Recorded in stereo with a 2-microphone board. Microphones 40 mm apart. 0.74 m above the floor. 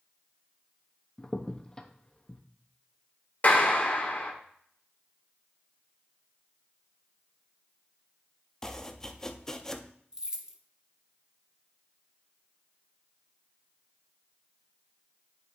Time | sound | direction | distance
1.2 | a crack | 20° left (ahead or behind) | 0.7 m
3.4 | a clap | 40° left (ahead or behind) | 1.9 m
8.6 | chopping | 15° left (ahead or behind) | 0.6 m
10.1 | keys jangling | 20° right (ahead or behind) | 0.8 m